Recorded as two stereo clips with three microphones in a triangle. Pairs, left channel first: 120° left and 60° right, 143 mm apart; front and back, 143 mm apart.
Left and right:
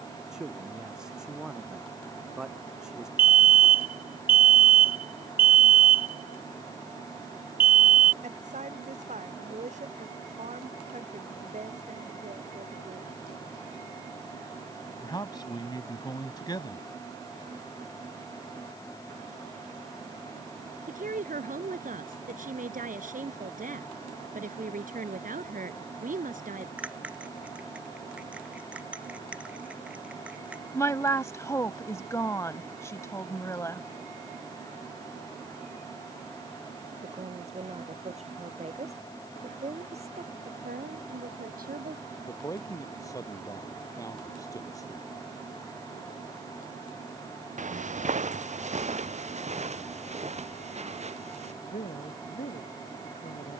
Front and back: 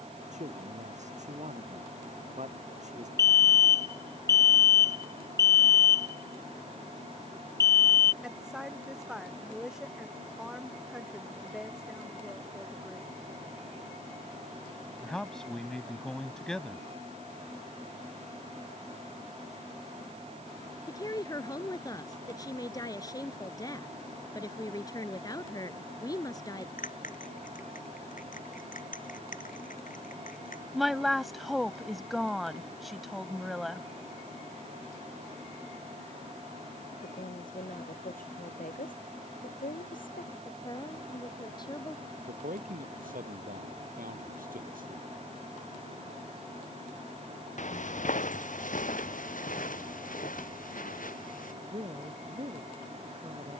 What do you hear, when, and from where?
0.3 s a man speaking: 145° right
3.2 s a fire alarm: 140° left
8.2 s a woman speaking: 95° right
15.0 s a man speaking: 85° left
20.9 s a woman speaking: 65° right
26.8 s a bell: 20° left
30.7 s a woman speaking: 90° left
36.9 s a woman speaking: 20° right
40.5 s a woman speaking: 60° right
42.3 s a man speaking: 175° right
47.6 s footsteps: 30° right; by 51.5 s 20° right
51.6 s a man speaking: 130° left